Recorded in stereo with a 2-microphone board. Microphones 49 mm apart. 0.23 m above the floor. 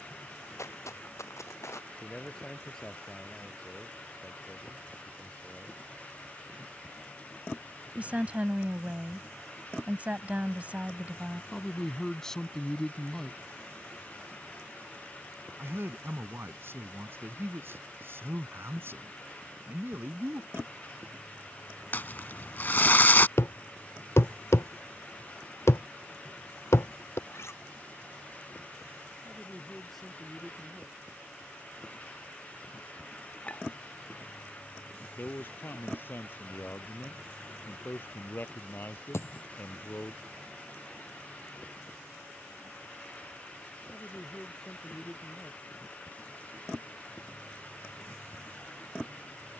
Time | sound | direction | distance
0.6 | footsteps | 85° left | ?
2.0 | a man speaking | 20° left (ahead or behind) | ?
8.0 | a woman speaking | 30° right (ahead or behind) | ?
11.5 | a man speaking | 10° left (ahead or behind) | ?
15.6 | a man speaking | 55° right (ahead or behind) | ?
21.9 | crumpling | 40° left (ahead or behind) | ?
23.4 | a thud | 65° left (ahead or behind) | ?
27.3 | cutlery clinking | 70° left (ahead or behind) | ?
29.2 | a man speaking | 5° left (ahead or behind) | ?
33.4 | a clink | 25° left (ahead or behind) | ?
35.2 | a man speaking | 45° left (ahead or behind) | ?
39.1 | a dropped coin | 70° left (ahead or behind) | ?
43.9 | a man speaking | 20° left (ahead or behind) | ?